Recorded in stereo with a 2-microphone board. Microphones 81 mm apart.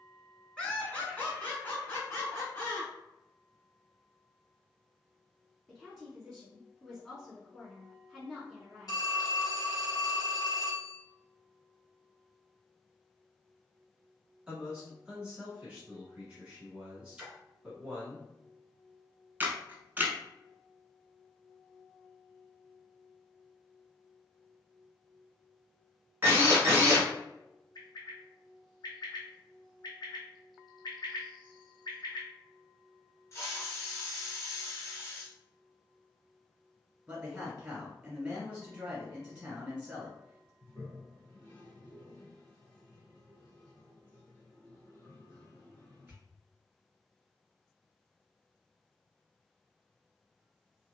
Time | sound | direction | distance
0.6 | laughter | 10° left (ahead or behind) | 1.1 m
5.7 | a woman speaking | 5° left (ahead or behind) | 1.3 m
8.9 | a phone ringing | 55° left (ahead or behind) | 1.3 m
14.5 | a man speaking | 10° right (ahead or behind) | 1.1 m
17.2 | a splash | 5° right (ahead or behind) | 1.7 m
19.4 | a camera shutter | 25° right (ahead or behind) | 0.5 m
26.2 | a drill | 25° right (ahead or behind) | 1.7 m
27.8 | a bird | 70° left (ahead or behind) | 0.9 m
33.3 | a hiss | 40° left (ahead or behind) | 1.0 m
37.1 | a man speaking | 10° right (ahead or behind) | 1.2 m
40.6 | a toilet flushing | 15° left (ahead or behind) | 1.6 m
46.1 | a pop | 20° right (ahead or behind) | 1.7 m